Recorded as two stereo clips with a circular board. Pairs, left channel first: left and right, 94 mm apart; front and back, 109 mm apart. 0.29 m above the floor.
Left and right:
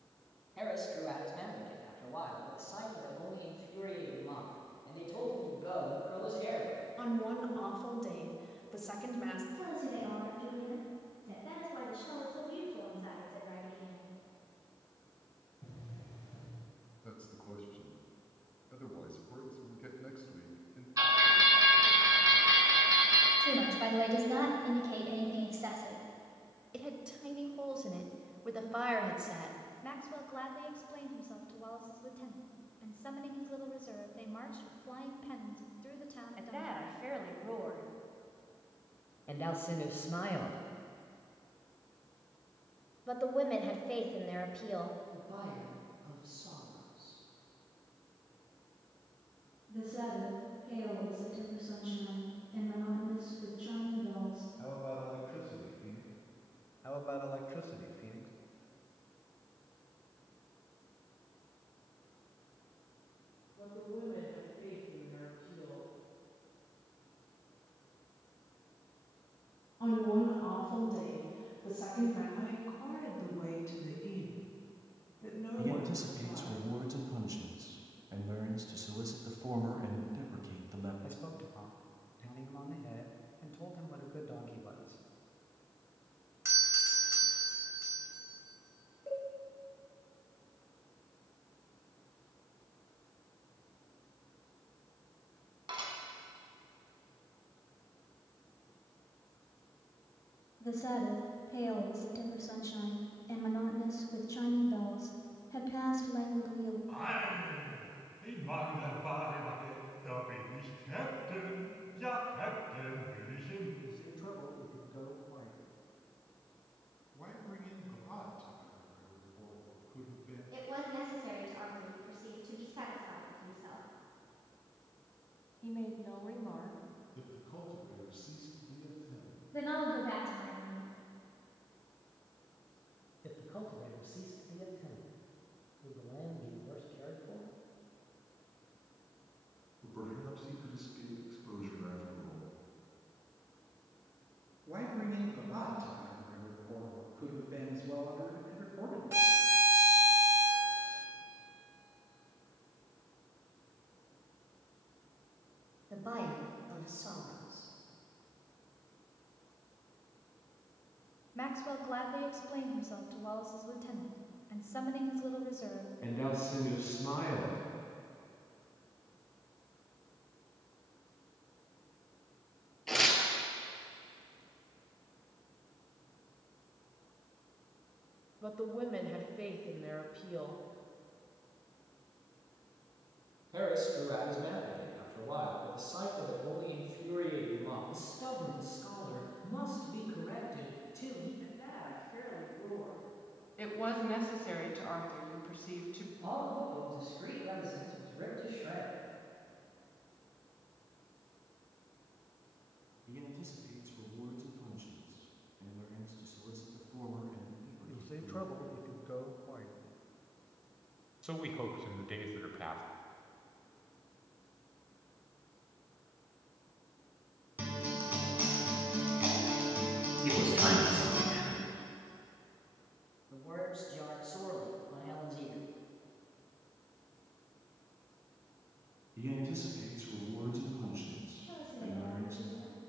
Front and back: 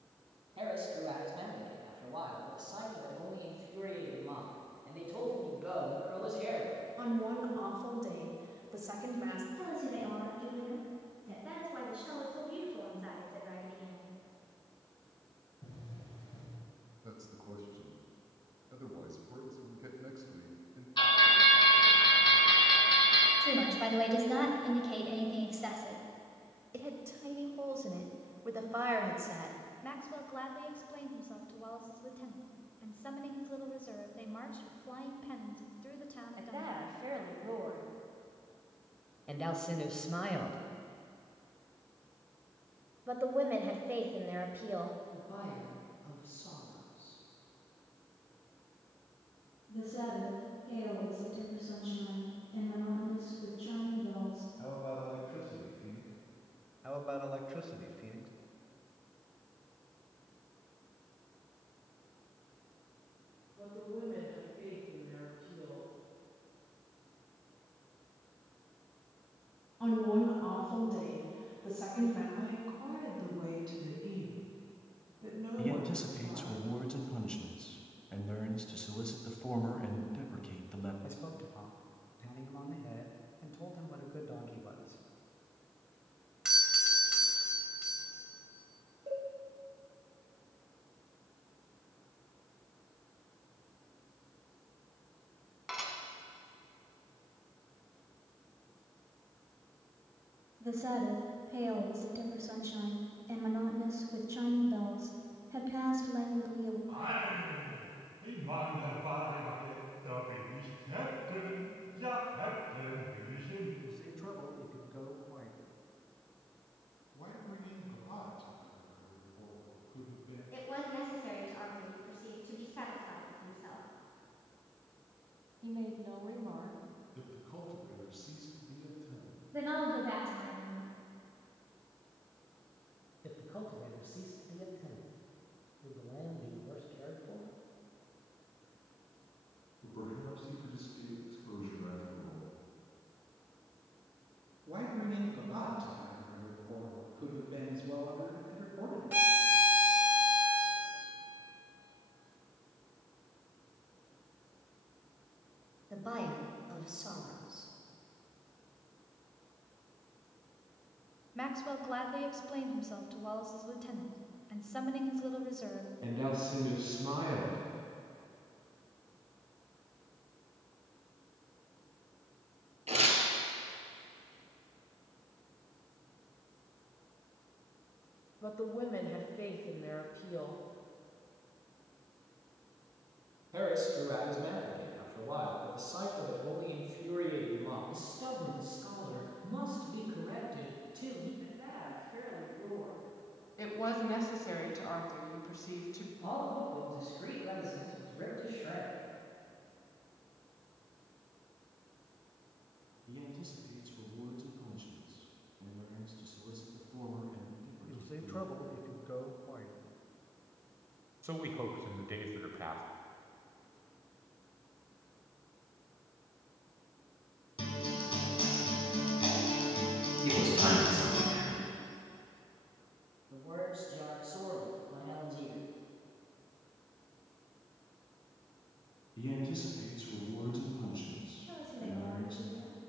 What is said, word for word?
Harris grew out his memory after a while, but the sight of it only infuriated Mom, and they told him to go and curl his hair. On one awful day, the second master... Tell us who they are, Julian. That's why the shell is so beautiful inside, said Raggedy Ann. That's the question. Otherwise, Briggs will get next week. And... Too much, by the way. Does that indicate anything excessive? It had tiny holes in it, where the fire had sat. Maxwell gladly explained himself to Wallace's lieutenant, and summoning his little reserve, they marched with flying pennons through the town. At that, I fairly roared. And Alcinu smiled. But the women had faith in their appeal. The fire of sorrows. The Sabbath, pale with September sunshine, and monotonous with chiming bells. How about electricity, Phoenix? How about electricity, Phoenix? But the women had faith in their appeal. On one awful day, the second man... I inquired the way to the inn, but no one... He anticipates rewards and punishments, and learns to solicit the former and deprecate the latter. I spoke to Pop, patting him on the head, and told him what a good dog he was. The Sabbath, pale with September sunshine, and monotonous with chiming bells, had passed languidly away. I wunderbare Doppellicht, Captain. Ja, Captain, bitteschön. You'll save trouble if you go quietly. Why bring in Papa to argue with what could have been? It was necessary to argue, he perceived, to be satisfied with himself. He made no remark. But the cultivator ceased to be a thing. Then I'll go back to my room. If the cultivator ceased to be a tenant, would the land be worse cared for? But perhaps he could escape exposure after all. Why bring in Papa to argue over what could have been as well averted and reported? The Bayou of Sorrows. Maxwell gladly explained himself to Wallace's lieutenant, and summoning his little reserve... And Alcinu smiled. But the women had faith in their appeal. Harris grew out his memory after a while, but the sight of it only infuriated Mom. The stubborn scholar must be corrected till he... At that I fairly roared. It was necessary to Arthur, he perceived, to... All hope of discreet reticence was ripped to shreds. He anticipates rewards and punishments, and learns to solicit the former and deprecate. You'll save trouble if you go quietly. So we hoped in the days that are past. It was time that something happened. The words jarred sorely on Helen's ear. He anticipates rewards and punishments, and learns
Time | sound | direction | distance
0.6 | a man speaking | straight behind | 2.5 m
7.0 | a woman speaking | 170° left | 1.7 m
9.5 | a woman speaking | 115° right | 2.5 m
11.4 | a woman speaking | 100° left | 3 m
15.6 | a pop | 40° left | 4 m
17.0 | a man speaking | 155° left | 1.4 m
21.0 | a bell | 40° right | 1.9 m
23.4 | a woman speaking | 95° right | 1.3 m
26.7 | a woman speaking | 155° right | 1.1 m
29.8 | a woman speaking | 45° left | 0.9 m
36.4 | a woman speaking | 165° right | 1.2 m
39.3 | a woman speaking | 75° left | 0.9 m
43.1 | a woman speaking | 160° left | 1.0 m
45.1 | a woman speaking | 70° right | 3.5 m
49.7 | a woman speaking | 15° right | 3.5 m
54.6 | a man speaking | 45° left | 1.5 m
56.8 | a man speaking | 105° left | 1.1 m
63.6 | a woman speaking | 100° left | 4 m
69.8 | a woman speaking | 80° left | 1.9 m
72.3 | a woman speaking | 140° left | 3 m
75.6 | a man speaking | 75° right | 1.1 m
81.0 | a man speaking | 45° left | 1.3 m
86.5 | a doorbell | 100° right | 1.5 m
89.1 | a cowbell | 155° left | 2.5 m
95.7 | dishes clattering | 95° right | 1.8 m
100.6 | a woman speaking | 125° left | 1.3 m
106.9 | singing | 175° left | 1.9 m
113.8 | a man speaking | 85° left | 1.8 m
117.1 | a man speaking | 15° left | 2.5 m
120.5 | a woman speaking | 65° right | 1.6 m
125.6 | a woman speaking | 155° left | 1.6 m
127.2 | a man speaking | 90° left | 3 m
129.5 | a woman speaking | 130° left | 1.2 m
133.2 | a man speaking | 50° left | 1.2 m
139.8 | a man speaking | 5° right | 3 m
144.7 | a man speaking | 145° right | 3.5 m
149.1 | a violin | 125° right | 0.6 m
155.9 | a woman speaking | 105° right | 1.5 m
161.3 | a woman speaking | 80° left | 1.0 m
166.0 | a woman speaking | 145° left | 2 m
172.9 | tearing paper | 175° left | 1.6 m
178.4 | a woman speaking | 15° right | 0.9 m
183.5 | a man speaking | 130° right | 2.5 m
187.9 | a man speaking | 140° left | 3 m
191.4 | a woman speaking | 130° left | 3.5 m
193.6 | a woman speaking | 30° left | 1.5 m
196.2 | a man speaking | 55° right | 4.5 m
203.1 | a man speaking | 145° right | 1.8 m
207.9 | a man speaking | 45° left | 0.9 m
211.2 | a man speaking | 160° right | 1.0 m
217.6 | a guitar | 25° right | 2 m
220.2 | a man speaking | 155° right | 2 m
223.3 | a man speaking | 170° left | 2.5 m
229.2 | a man speaking | 35° right | 3 m
231.4 | a woman speaking | 85° left | 1.7 m